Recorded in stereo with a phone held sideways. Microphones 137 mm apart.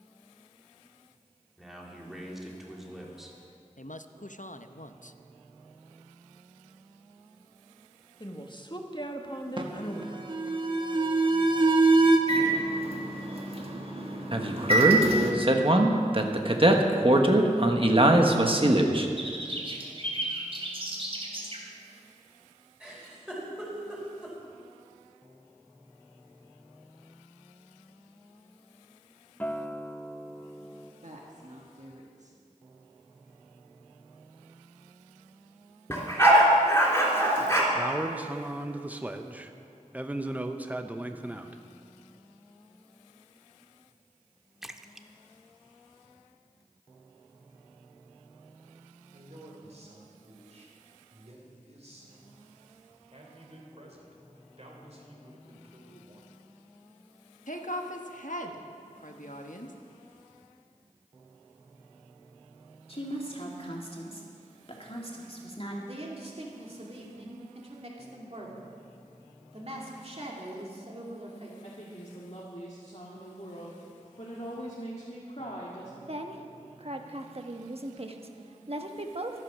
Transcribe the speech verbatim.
Now he raised it to his lips. They must push on at once. And will swoop down upon them unaware. Have you heard, said one, that the cadet quartered on Elias Vasilievich? Bowers hung on to the sledge. Evans and Oates had to lengthen out. Take off his head, cried the audience. She must help Constance, but Constance was not. The indistinctness of evening intermixed in word. The mask of shadows over her face. I think it's the loveliest song in the world, but it always makes me cry, doesn't it? Then, cried Catherine, losing patience, let it be both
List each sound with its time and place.
1.6 s a man speaking: 5° right (ahead or behind), 2.5 m
3.8 s a man speaking: 65° left (ahead or behind), 0.6 m
8.2 s a woman speaking: 35° left (ahead or behind), 1.3 m
9.6 s an alarm: 35° right (ahead or behind), 1.0 m
12.3 s a microwave: 40° right (ahead or behind), 1.5 m
14.3 s a man speaking: 40° right (ahead or behind), 1.2 m
19.2 s a bird: 40° right (ahead or behind), 2.5 m
22.8 s a giggle: 5° right (ahead or behind), 4 m
29.4 s a guitar: 15° left (ahead or behind), 0.5 m
31.0 s a woman speaking: 60° right (ahead or behind), 1.3 m
35.9 s a dog barking: 20° left (ahead or behind), 3 m
37.8 s a man speaking: 10° right (ahead or behind), 0.7 m
44.6 s a splash: centre (ahead or behind), 0.6 m
49.1 s a man speaking: 55° right (ahead or behind), 4 m
53.1 s a man speaking: 50° right (ahead or behind), 3 m
57.5 s a woman speaking: 70° left (ahead or behind), 1.2 m
62.9 s a woman speaking: 45° left (ahead or behind), 2.5 m
65.9 s a man speaking: 45° right (ahead or behind), 2.5 m
71.6 s a woman speaking: 45° left (ahead or behind), 1.6 m
76.0 s a woman speaking: 45° right (ahead or behind), 1.1 m